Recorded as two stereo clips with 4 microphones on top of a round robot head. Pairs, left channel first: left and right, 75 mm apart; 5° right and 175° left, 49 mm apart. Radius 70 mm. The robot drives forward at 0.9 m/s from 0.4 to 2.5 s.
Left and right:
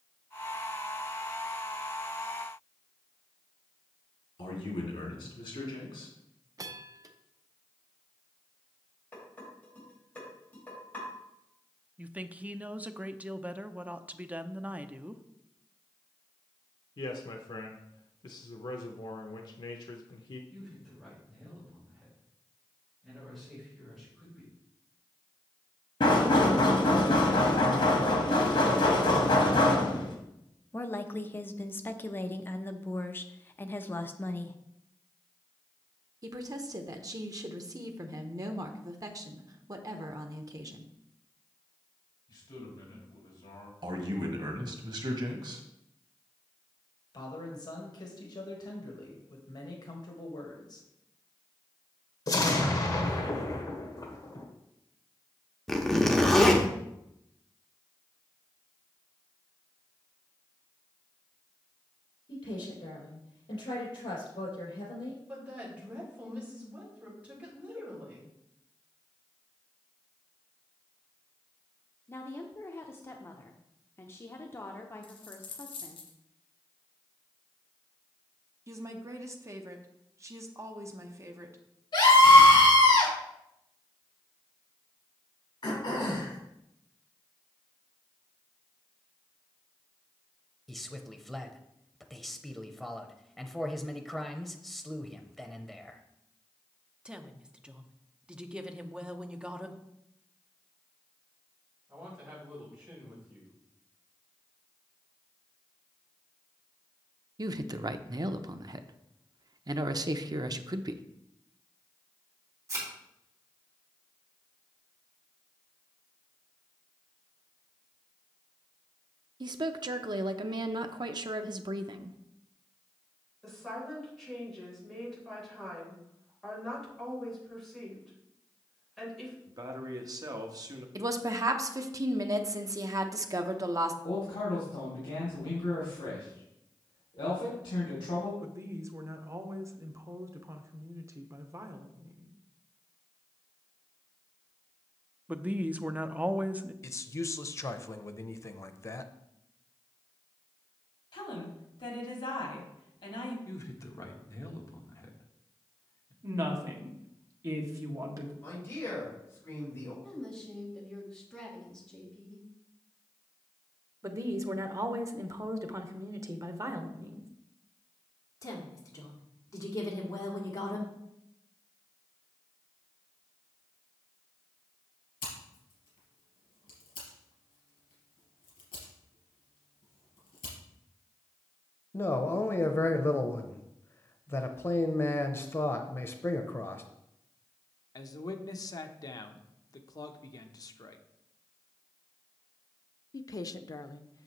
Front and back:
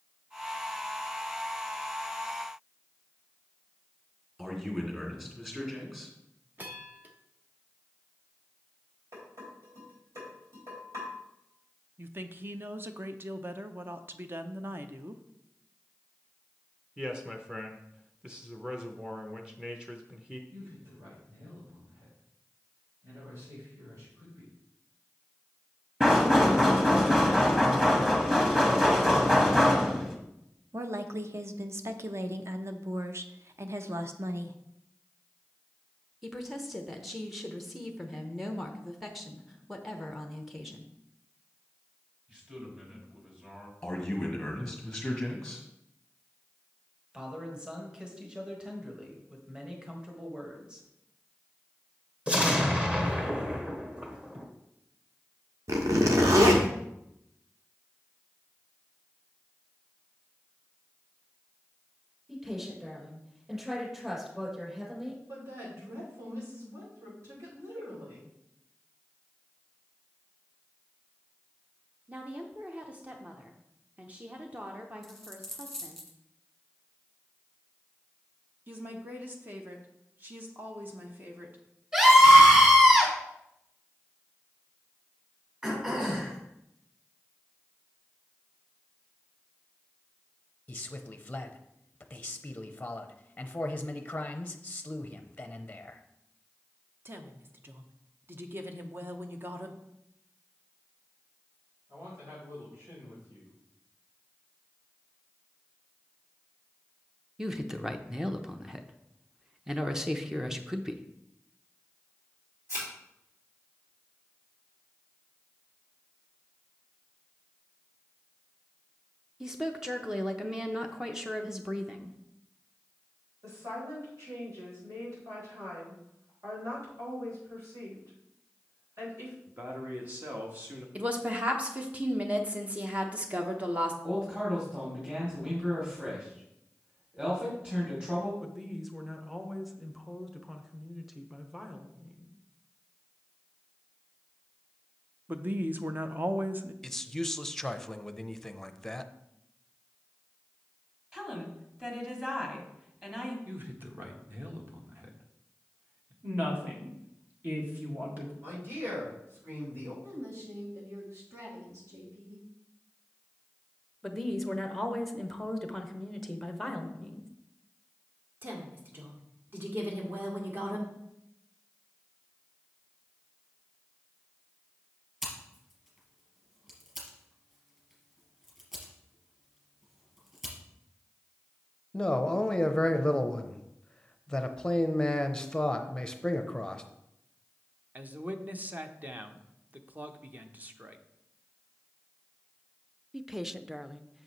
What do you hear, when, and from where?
4.4 s a man speaking: 100° left, 2.5 m
6.6 s a bell: 130° right, 0.7 m
9.1 s dishes clattering: 160° left, 3.5 m
12.0 s a woman speaking: 155° right, 0.6 m
17.0 s a man speaking: 105° left, 0.6 m
20.5 s a man speaking: straight behind, 4 m
26.0 s knocking: 100° left, 1.5 m
30.7 s a woman speaking: 150° left, 0.8 m
36.2 s a woman speaking: 90° right, 0.8 m
42.3 s a man speaking: 115° left, 5 m
43.8 s a man speaking: 80° right, 1.6 m
47.1 s a man speaking: 105° left, 1.6 m
52.3 s an explosion: 115° left, 1.4 m
55.7 s a zipper: 175° left, 0.9 m
62.3 s a woman speaking: 95° left, 4 m
65.3 s a woman speaking: 160° right, 3.5 m
72.1 s a woman speaking: 130° left, 0.8 m
75.0 s a dropped coin: 90° left, 1.5 m
78.7 s a woman speaking: 135° right, 0.9 m
81.9 s a scream: 105° left, 4.5 m
85.6 s throat clearing: 110° left, 4.5 m
90.7 s a man speaking: straight ahead, 0.7 m
97.0 s a woman speaking: 165° right, 0.9 m
101.9 s a man speaking: 165° right, 3.5 m
107.4 s a man speaking: 105° right, 0.6 m
112.7 s a thud: 135° right, 3.5 m
119.4 s a woman speaking: 105° right, 0.5 m
123.4 s a woman speaking: straight behind, 4 m
129.5 s a man speaking: 125° right, 1.2 m
130.9 s a woman speaking: 125° right, 0.9 m
134.0 s a man speaking: 110° left, 2.5 m
138.4 s a woman speaking: 95° right, 0.9 m
145.3 s a woman speaking: 150° right, 0.6 m
146.8 s a man speaking: 75° left, 0.7 m
151.1 s a woman speaking: 105° left, 2.5 m
153.4 s a man speaking: 135° left, 1.4 m
156.2 s a woman speaking: 130° right, 1.7 m
158.4 s a man speaking: 145° left, 4.5 m
160.0 s a woman speaking: 175° left, 2.5 m
164.0 s a woman speaking: 90° right, 1.0 m
168.4 s a woman speaking: 135° left, 2 m
175.2 s scissors: 95° left, 3.5 m
181.9 s a man speaking: 60° left, 0.6 m
187.9 s a man speaking: 125° left, 0.8 m
193.1 s a woman speaking: 95° left, 0.5 m